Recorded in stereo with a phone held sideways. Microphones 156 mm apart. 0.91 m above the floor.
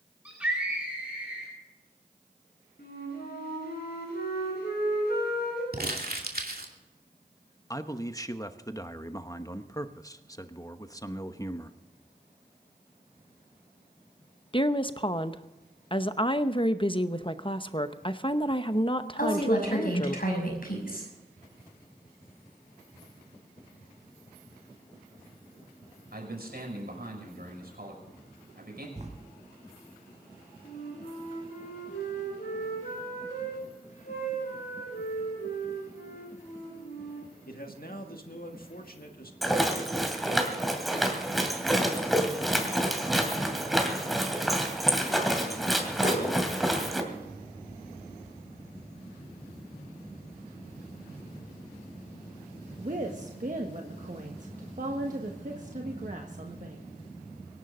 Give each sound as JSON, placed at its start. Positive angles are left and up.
{"t": 0.2, "sound": "a scream", "side_deg": -10, "distance_m": 2.5}
{"t": 2.8, "sound": "a flute", "side_deg": 65, "distance_m": 8.5}
{"t": 5.7, "sound": "crumpling", "side_deg": -65, "distance_m": 2.5}
{"t": 7.7, "sound": "a man speaking", "side_deg": 20, "distance_m": 0.9}
{"t": 14.5, "sound": "a woman speaking", "side_deg": 30, "distance_m": 0.8}
{"t": 19.2, "sound": "a woman speaking", "side_deg": 60, "distance_m": 6.0}
{"t": 26.1, "sound": "a man speaking", "side_deg": -70, "distance_m": 5.5}
{"t": 29.0, "sound": "writing", "side_deg": -45, "distance_m": 3.5}
{"t": 30.6, "sound": "a flute", "side_deg": 45, "distance_m": 7.5}
{"t": 37.5, "sound": "a man speaking", "side_deg": 65, "distance_m": 1.8}
{"t": 39.4, "sound": "a rattle", "side_deg": 0, "distance_m": 2.5}
{"t": 46.0, "sound": "a whoosh", "side_deg": 45, "distance_m": 4.0}
{"t": 52.8, "sound": "a woman speaking", "side_deg": -50, "distance_m": 1.3}